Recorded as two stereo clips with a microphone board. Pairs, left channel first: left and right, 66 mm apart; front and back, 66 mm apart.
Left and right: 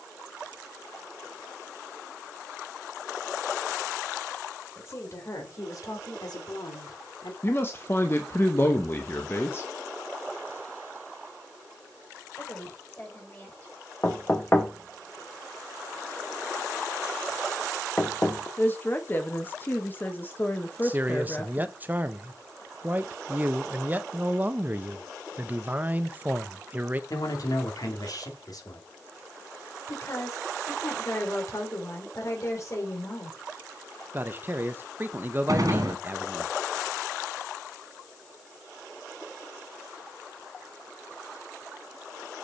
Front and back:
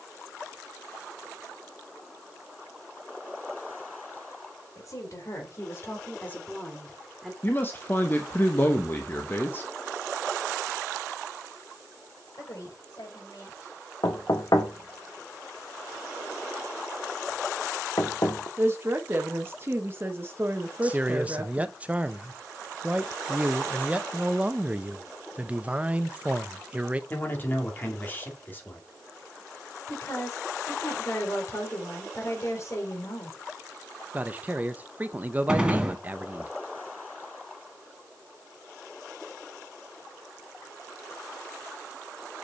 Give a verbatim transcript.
It seemed to her he was talking as a blind. And you must find it pretty lonely here, Bates. Agreed, said Henriette. There's direct evidence, too, besides the story in the first Serious paragraph. And yet charming. Quite you, and yet no longer you. The divine form. I wanted to know what kind of a ship this was. Because I can't very well tell you one, but I dare say you know. Scottish Terriers frequently go by the name of Aberdeen.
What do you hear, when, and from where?
4.8 s a woman speaking: 35° left, 3 m; by 7.3 s 90° left, 2.5 m
7.4 s a man speaking: 45° left, 1.0 m
12.4 s a woman speaking: 30° left, 5 m
14.0 s knocking: 30° left, 1.2 m
18.6 s a woman speaking: 140° left, 0.9 m
20.8 s a man speaking: 125° right, 0.6 m
27.1 s a man speaking: 60° left, 2 m
29.9 s a woman speaking: 45° left, 3 m
34.1 s a man speaking: 130° right, 0.7 m
35.5 s a gunshot: 105° right, 1.3 m